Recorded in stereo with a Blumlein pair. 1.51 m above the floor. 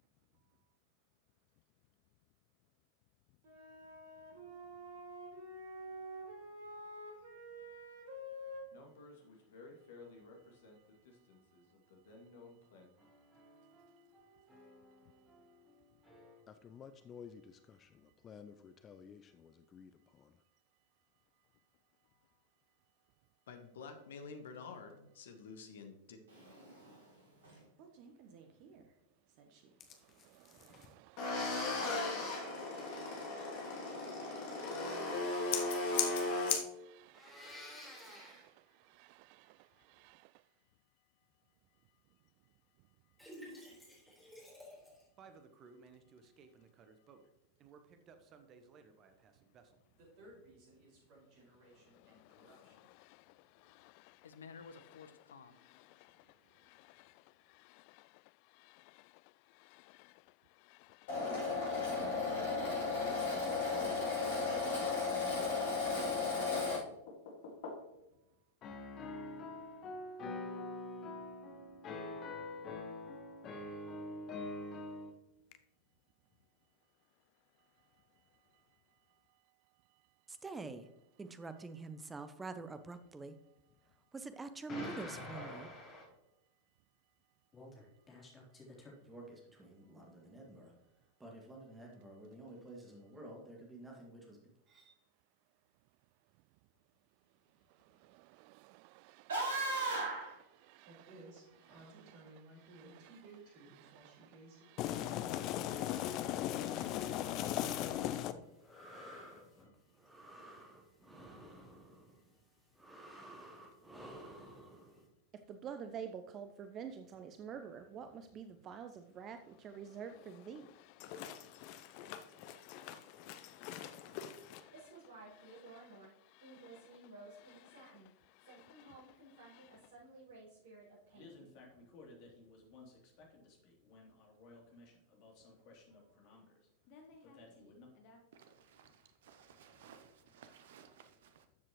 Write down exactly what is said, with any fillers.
Numbers which very fairly represent the distances of the then known planet. After much noisy discussion, a plan of retaliation was agreed upon. By blackmailing Bernard, said Lucy and Dick. Well, Jenkins ain't here, said she. Five of the crew managed to escape in the cutter's boat and were picked up some days later by a passing vessel. The third reason is from generation and corruption. His manner was a forced calm. Stay, interrupting himself rather abruptly. Was it at your mother's funeral? Walter dashed up to the Turk. York is between London and Edinburgh. But if London and Edinburgh were the only places in the world, there could be nothing which was... Be- ah! It is, Auntie Tony might be a too big too while she gazes. If the blood of Abel called for vengeance on his murderer, what must be the vials of wrath which are reserved for thee? This was wife Theodora North in glistening rose-pink satin, sent from home confronting a suddenly raised spirit of pain. It is in fact recorded that he was once expected to speak when on a royal commission about some question of chronometers. Then they but had that tea, he would not. And after...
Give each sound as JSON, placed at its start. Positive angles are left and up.
{"t": 3.4, "sound": "a flute", "azimuth_deg": -55, "distance_m": 3.0}
{"t": 8.7, "sound": "a man speaking", "azimuth_deg": 60, "distance_m": 2.5}
{"t": 13.0, "sound": "a piano", "azimuth_deg": -10, "distance_m": 4.5}
{"t": 16.5, "sound": "a man speaking", "azimuth_deg": 25, "distance_m": 0.5}
{"t": 23.5, "sound": "a man speaking", "azimuth_deg": 60, "distance_m": 1.3}
{"t": 26.3, "sound": "a drawer", "azimuth_deg": -60, "distance_m": 3.5}
{"t": 27.8, "sound": "a woman speaking", "azimuth_deg": -45, "distance_m": 1.1}
{"t": 29.8, "sound": "tearing paper", "azimuth_deg": 30, "distance_m": 1.3}
{"t": 31.2, "sound": "a drill", "azimuth_deg": 45, "distance_m": 2.5}
{"t": 35.5, "sound": "scissors", "azimuth_deg": 50, "distance_m": 1.0}
{"t": 37.1, "sound": "a blender", "azimuth_deg": 5, "distance_m": 3.0}
{"t": 43.2, "sound": "a splash", "azimuth_deg": 0, "distance_m": 4.5}
{"t": 45.2, "sound": "a man speaking", "azimuth_deg": -30, "distance_m": 1.1}
{"t": 50.0, "sound": "a man speaking", "azimuth_deg": -40, "distance_m": 5.0}
{"t": 54.2, "sound": "a man speaking", "azimuth_deg": 65, "distance_m": 0.8}
{"t": 61.1, "sound": "a drill", "azimuth_deg": 55, "distance_m": 6.0}
{"t": 66.9, "sound": "knocking", "azimuth_deg": 50, "distance_m": 2.0}
{"t": 68.6, "sound": "a piano", "azimuth_deg": 30, "distance_m": 1.5}
{"t": 75.5, "sound": "a finger snap", "azimuth_deg": 40, "distance_m": 0.7}
{"t": 80.3, "sound": "a woman speaking", "azimuth_deg": -10, "distance_m": 0.8}
{"t": 84.7, "sound": "an explosion", "azimuth_deg": 30, "distance_m": 4.0}
{"t": 87.5, "sound": "a man speaking", "azimuth_deg": 20, "distance_m": 3.5}
{"t": 89.0, "sound": "a man speaking", "azimuth_deg": -10, "distance_m": 2.5}
{"t": 94.7, "sound": "cutlery clinking", "azimuth_deg": -25, "distance_m": 2.5}
{"t": 99.3, "sound": "a scream", "azimuth_deg": -65, "distance_m": 4.0}
{"t": 100.8, "sound": "a woman speaking", "azimuth_deg": -45, "distance_m": 5.0}
{"t": 104.8, "sound": "boiling", "azimuth_deg": 40, "distance_m": 0.5}
{"t": 108.4, "sound": "breathing", "azimuth_deg": 20, "distance_m": 3.5}
{"t": 109.7, "sound": "breathing", "azimuth_deg": -10, "distance_m": 2.0}
{"t": 115.3, "sound": "a woman speaking", "azimuth_deg": -30, "distance_m": 0.6}
{"t": 121.0, "sound": "a rattle", "azimuth_deg": 45, "distance_m": 0.7}
{"t": 124.7, "sound": "a woman speaking", "azimuth_deg": -55, "distance_m": 5.5}
{"t": 131.2, "sound": "a man speaking", "azimuth_deg": 45, "distance_m": 3.0}
{"t": 136.9, "sound": "a woman speaking", "azimuth_deg": 45, "distance_m": 1.2}
{"t": 138.3, "sound": "a zipper", "azimuth_deg": -60, "distance_m": 0.7}